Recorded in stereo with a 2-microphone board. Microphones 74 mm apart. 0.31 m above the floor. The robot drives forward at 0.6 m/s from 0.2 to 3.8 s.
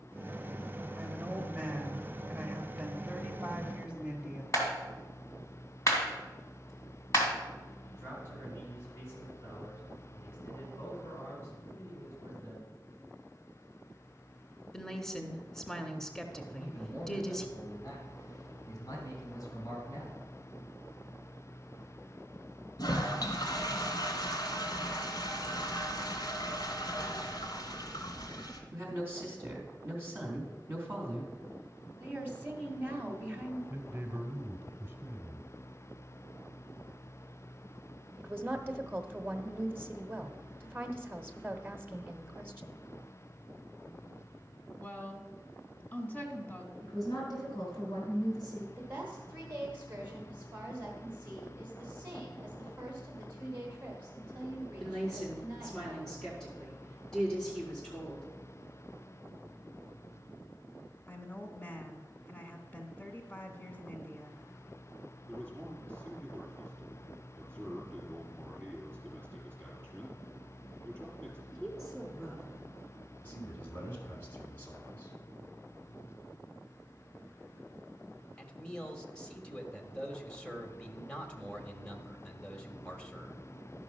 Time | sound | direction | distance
1.0 | a woman speaking | 20° right (ahead or behind) | 1.2 m
4.5 | a clap | 40° left (ahead or behind) | 1.9 m
7.8 | a man speaking | 30° left (ahead or behind) | 2.5 m
14.7 | a woman speaking | 5° left (ahead or behind) | 0.9 m
16.5 | a man speaking | 45° left (ahead or behind) | 2.5 m
22.8 | a toilet flushing | 65° left (ahead or behind) | 1.4 m
28.7 | a man speaking | 25° right (ahead or behind) | 2.5 m
32.0 | a woman speaking | 25° right (ahead or behind) | 1.9 m
33.7 | a man speaking | 30° right (ahead or behind) | 1.1 m
38.2 | a woman speaking | 25° right (ahead or behind) | 0.9 m
44.8 | a woman speaking | 20° left (ahead or behind) | 1.5 m
46.8 | a woman speaking | 55° left (ahead or behind) | 3.5 m
48.8 | a woman speaking | 25° right (ahead or behind) | 1.4 m
54.8 | a woman speaking | 10° left (ahead or behind) | 4.5 m
61.1 | a woman speaking | 20° left (ahead or behind) | 0.9 m
65.3 | a man speaking | 30° right (ahead or behind) | 4.5 m
71.5 | a woman speaking | 5° left (ahead or behind) | 3 m
73.2 | a man speaking | 25° left (ahead or behind) | 3 m
78.4 | a man speaking | 10° left (ahead or behind) | 1.1 m